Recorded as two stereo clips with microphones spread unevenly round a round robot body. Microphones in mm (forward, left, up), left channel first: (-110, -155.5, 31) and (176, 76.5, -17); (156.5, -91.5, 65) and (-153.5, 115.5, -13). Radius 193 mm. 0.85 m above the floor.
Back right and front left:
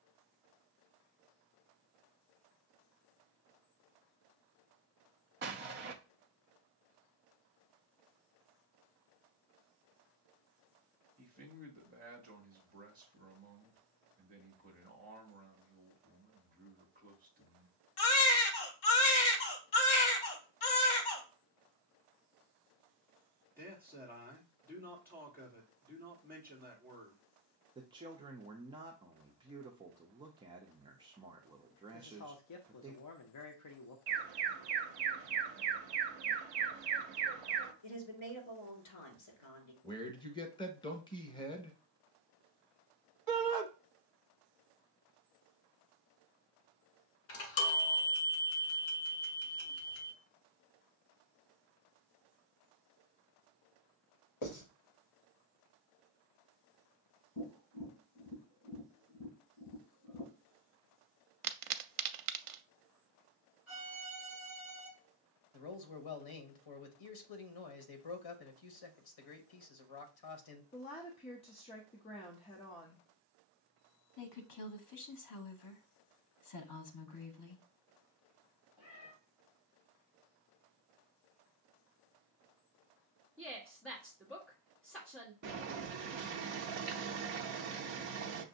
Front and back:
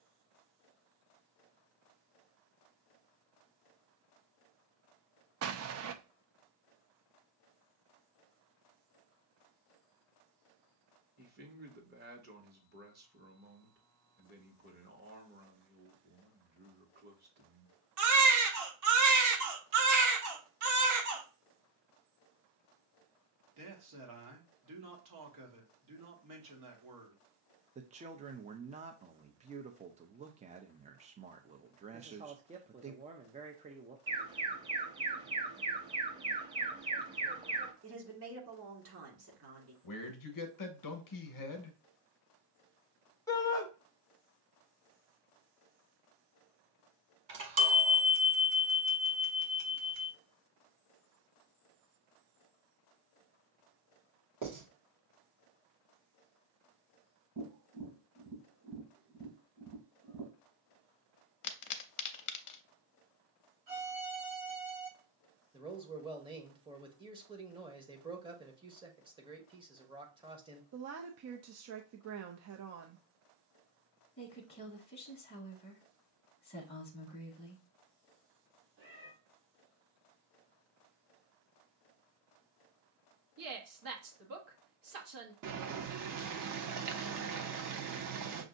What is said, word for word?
He fingered the badge on his breast for a moment, and then he put an arm around the old woman and drew her close to him. "Death," said I. "Do not talk of it. Do not mention that word." The children were not only beautiful to look at in their smart little dresses, Missus Hall's gift was they... a warm and very pretty wolf. "It has been made up a long time," said Gandhi. "Where did you get that donkey head?" The rolls were well named, for with ear-splitting noise they broke up in a few seconds, the great pieces of rock tossed in. The lad appeared to strike the ground head-on. "They could kill the fishes, however," said Ozma gravely. "Yes, that's the book. Such an..."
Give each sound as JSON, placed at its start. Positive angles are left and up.
{"t": 5.4, "sound": "an explosion", "azimuth_deg": 100, "distance_m": 0.5}
{"t": 11.2, "sound": "a man speaking", "azimuth_deg": 95, "distance_m": 1.4}
{"t": 18.0, "sound": "a baby crying", "azimuth_deg": -175, "distance_m": 1.1}
{"t": 23.6, "sound": "a man speaking", "azimuth_deg": 130, "distance_m": 1.6}
{"t": 27.8, "sound": "a man speaking", "azimuth_deg": 100, "distance_m": 0.5}
{"t": 31.9, "sound": "a man speaking", "azimuth_deg": -170, "distance_m": 0.5}
{"t": 34.1, "sound": "an alarm", "azimuth_deg": 70, "distance_m": 0.8}
{"t": 37.8, "sound": "a woman speaking", "azimuth_deg": -160, "distance_m": 2.0}
{"t": 39.8, "sound": "a man speaking", "azimuth_deg": -60, "distance_m": 1.0}
{"t": 43.3, "sound": "a shout", "azimuth_deg": 55, "distance_m": 1.0}
{"t": 47.3, "sound": "a chime", "azimuth_deg": -155, "distance_m": 1.4}
{"t": 54.4, "sound": "writing", "azimuth_deg": 175, "distance_m": 1.9}
{"t": 57.4, "sound": "tapping", "azimuth_deg": -170, "distance_m": 2.5}
{"t": 61.4, "sound": "a pop", "azimuth_deg": 0, "distance_m": 0.6}
{"t": 63.7, "sound": "a violin", "azimuth_deg": 165, "distance_m": 2.5}
{"t": 65.5, "sound": "a man speaking", "azimuth_deg": -150, "distance_m": 1.0}
{"t": 70.7, "sound": "a woman speaking", "azimuth_deg": 140, "distance_m": 0.6}
{"t": 74.2, "sound": "a woman speaking", "azimuth_deg": -115, "distance_m": 0.9}
{"t": 78.8, "sound": "a cat meowing", "azimuth_deg": 180, "distance_m": 2.0}
{"t": 83.4, "sound": "a woman speaking", "azimuth_deg": 130, "distance_m": 1.3}
{"t": 85.4, "sound": "boiling", "azimuth_deg": 100, "distance_m": 0.7}